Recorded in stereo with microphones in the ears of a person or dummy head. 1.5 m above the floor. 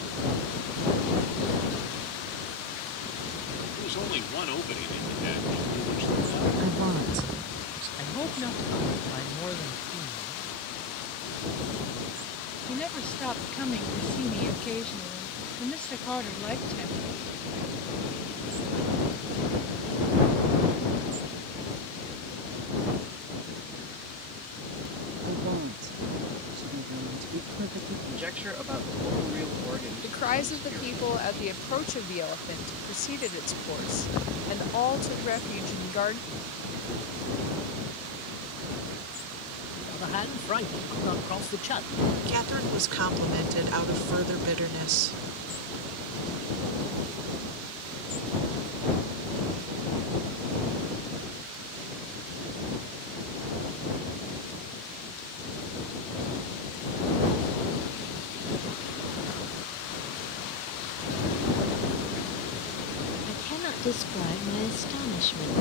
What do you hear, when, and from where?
3.8 s a man speaking: 55° left (ahead or behind)
6.6 s a woman speaking: 55° right (ahead or behind)
8.0 s a man speaking: 15° left (ahead or behind)
12.7 s a woman speaking: 10° left (ahead or behind)
25.2 s a woman speaking: 55° right (ahead or behind)
28.1 s a man speaking: 5° right (ahead or behind)
30.0 s a woman speaking: 35° left (ahead or behind)
39.8 s a man speaking: 35° left (ahead or behind)
42.3 s a woman speaking: 80° right
63.3 s a woman speaking: 45° left (ahead or behind)